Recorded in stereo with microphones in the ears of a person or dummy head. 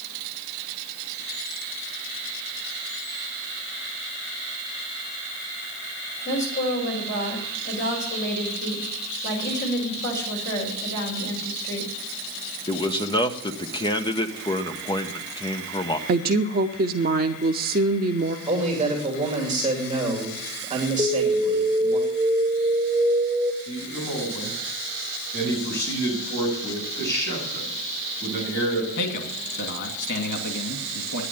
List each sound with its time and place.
6.2 s a woman speaking: 60° left (ahead or behind), 5 m
12.7 s a man speaking: 25° left (ahead or behind), 0.9 m
16.1 s a woman speaking: 45° right (ahead or behind), 0.6 m
18.5 s a man speaking: 20° right (ahead or behind), 2.5 m
21.0 s an alarm: 5° right (ahead or behind), 3.5 m
23.6 s a man speaking: 60° left (ahead or behind), 8.5 m
29.0 s a man speaking: 65° left (ahead or behind), 2.5 m